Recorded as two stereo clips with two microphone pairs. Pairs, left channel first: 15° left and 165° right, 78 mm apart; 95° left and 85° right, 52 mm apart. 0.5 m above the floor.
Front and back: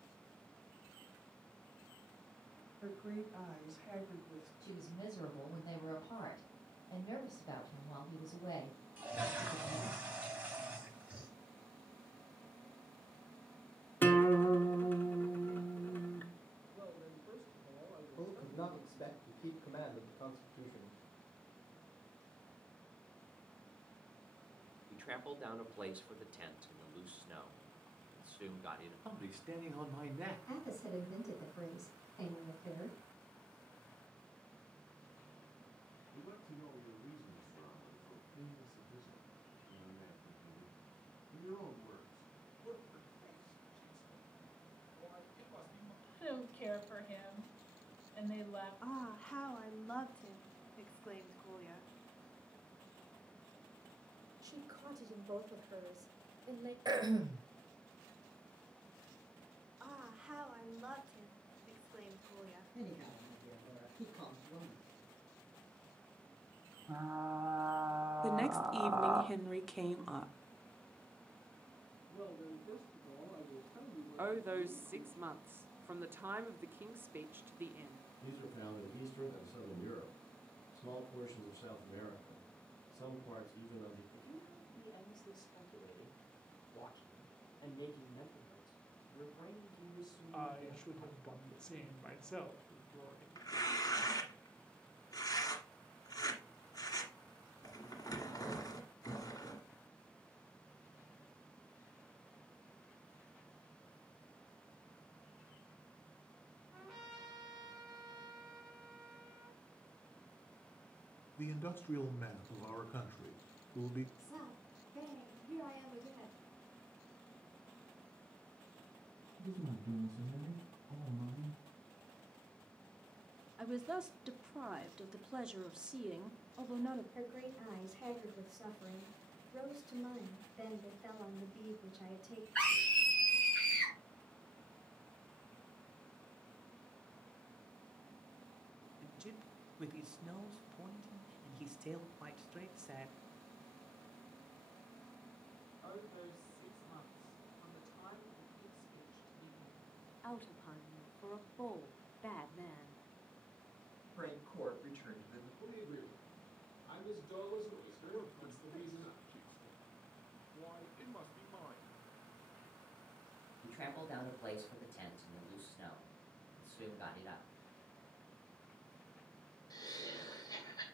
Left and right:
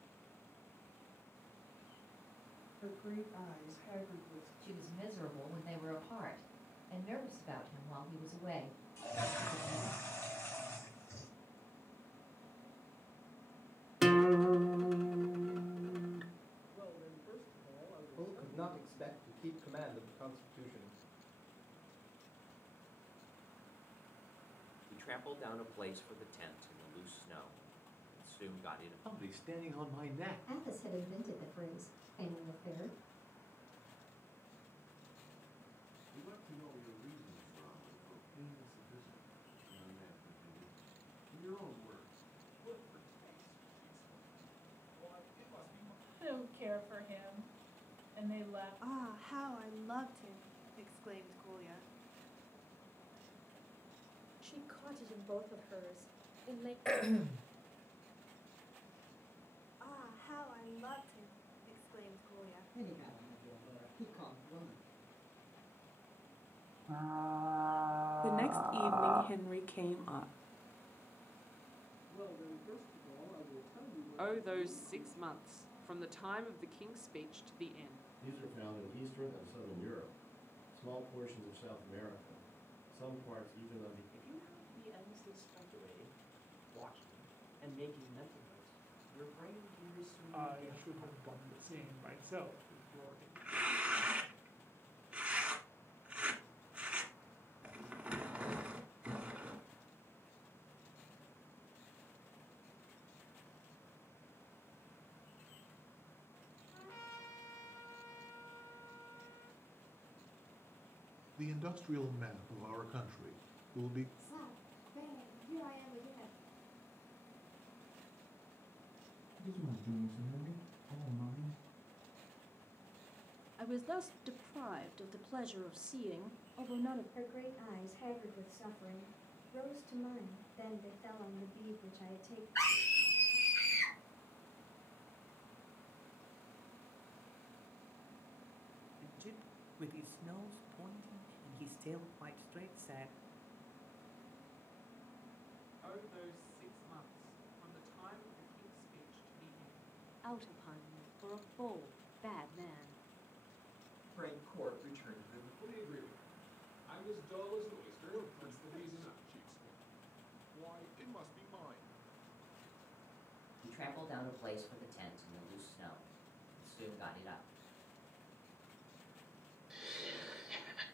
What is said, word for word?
Her great eyes haggard with... She was miserable when they were apart, and nervous about him while he was away. Well, then, first of all, I Bull could not expect to keep command of the Constitution. He trampled down a place for the tent in the loose snow, and soon got in. Somebody's standing on my neck. Athos had invented the phrase, hanging a fair. We'd like to know your reasons, Robert, for paying us a visit. In your own words, what for face? I don't care for him. And they left. Ah, how I loved him, exclaimed Julia. She caught it in both of hers, and they... Ah, how I loved him, exclaimed Julia. Anyhow, my dear Laura, he calls woman. The next evening, Henry came up. Well, then, first of all, I will tell you... Oh, those six months, from the time of the king's speech to the end. These were found in Eastern and Southern Europe, small portions of South America, some parts even of the... If you have to be endlessly speculating, watching, and making mental notes, your brain can resume... I should have done the same myself before... The industrial men of our country will be... Sir, there, here I am again. What is my doing, Sir Henry? All mine. I was thus deprived of the pleasure of seeing, although none of her great eyes, haggard with suffering, rose to mine. Then they fell on the bead which I had taken. And Jip, with his nose pointing, his tail quite straight, said, Oh, those six months, from the time of the king's speech to the end. Out upon you for a bold, bad man. Frank Court returned to them. What do you agree with? I'm as dull as an oyster. What's the reason? She explained. Why, it must be mine. He trampled down a place for the tent in the loose snow, and soon got it up.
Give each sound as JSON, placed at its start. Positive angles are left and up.
{"t": 2.8, "sound": "a woman speaking", "azimuth_deg": 110, "distance_m": 2.5}
{"t": 4.6, "sound": "a woman speaking", "azimuth_deg": 40, "distance_m": 2.0}
{"t": 9.0, "sound": "a toilet flushing", "azimuth_deg": 130, "distance_m": 2.5}
{"t": 14.0, "sound": "a guitar", "azimuth_deg": -5, "distance_m": 1.0}
{"t": 16.7, "sound": "a woman speaking", "azimuth_deg": 150, "distance_m": 2.5}
{"t": 18.2, "sound": "a man speaking", "azimuth_deg": 15, "distance_m": 1.4}
{"t": 24.9, "sound": "a man speaking", "azimuth_deg": 130, "distance_m": 1.3}
{"t": 29.1, "sound": "a man speaking", "azimuth_deg": -125, "distance_m": 1.2}
{"t": 30.5, "sound": "a woman speaking", "azimuth_deg": 60, "distance_m": 4.0}
{"t": 36.1, "sound": "a man speaking", "azimuth_deg": 50, "distance_m": 3.5}
{"t": 42.6, "sound": "a man speaking", "azimuth_deg": 95, "distance_m": 3.0}
{"t": 46.0, "sound": "a woman speaking", "azimuth_deg": -50, "distance_m": 1.6}
{"t": 48.8, "sound": "a woman speaking", "azimuth_deg": -20, "distance_m": 0.8}
{"t": 54.4, "sound": "a woman speaking", "azimuth_deg": -160, "distance_m": 1.3}
{"t": 56.9, "sound": "throat clearing", "azimuth_deg": 170, "distance_m": 1.5}
{"t": 59.8, "sound": "a woman speaking", "azimuth_deg": 120, "distance_m": 1.2}
{"t": 62.7, "sound": "a man speaking", "azimuth_deg": 105, "distance_m": 5.0}
{"t": 66.9, "sound": "frying", "azimuth_deg": -105, "distance_m": 1.1}
{"t": 68.2, "sound": "a woman speaking", "azimuth_deg": 105, "distance_m": 0.8}
{"t": 72.1, "sound": "a woman speaking", "azimuth_deg": 95, "distance_m": 4.5}
{"t": 74.2, "sound": "a woman speaking", "azimuth_deg": -150, "distance_m": 0.7}
{"t": 78.2, "sound": "a man speaking", "azimuth_deg": 55, "distance_m": 4.5}
{"t": 84.1, "sound": "a woman speaking", "azimuth_deg": 20, "distance_m": 3.0}
{"t": 90.3, "sound": "a woman speaking", "azimuth_deg": -55, "distance_m": 1.4}
{"t": 93.3, "sound": "tearing paper", "azimuth_deg": -15, "distance_m": 1.6}
{"t": 106.7, "sound": "a trumpet", "azimuth_deg": 105, "distance_m": 4.0}
{"t": 111.4, "sound": "a man speaking", "azimuth_deg": -25, "distance_m": 1.0}
{"t": 114.2, "sound": "a woman speaking", "azimuth_deg": 110, "distance_m": 5.0}
{"t": 119.4, "sound": "a man speaking", "azimuth_deg": 160, "distance_m": 2.0}
{"t": 123.6, "sound": "a woman speaking", "azimuth_deg": -110, "distance_m": 0.7}
{"t": 127.2, "sound": "a woman speaking", "azimuth_deg": 110, "distance_m": 3.0}
{"t": 132.6, "sound": "a scream", "azimuth_deg": 90, "distance_m": 3.0}
{"t": 139.0, "sound": "a man speaking", "azimuth_deg": -90, "distance_m": 1.0}
{"t": 145.8, "sound": "a woman speaking", "azimuth_deg": 15, "distance_m": 3.5}
{"t": 150.2, "sound": "a woman speaking", "azimuth_deg": 45, "distance_m": 0.7}
{"t": 154.2, "sound": "a woman speaking", "azimuth_deg": 90, "distance_m": 6.5}
{"t": 155.6, "sound": "a man speaking", "azimuth_deg": 20, "distance_m": 3.5}
{"t": 158.1, "sound": "a man speaking", "azimuth_deg": -10, "distance_m": 0.8}
{"t": 163.6, "sound": "a man speaking", "azimuth_deg": 80, "distance_m": 3.0}
{"t": 169.7, "sound": "laughter", "azimuth_deg": -5, "distance_m": 2.5}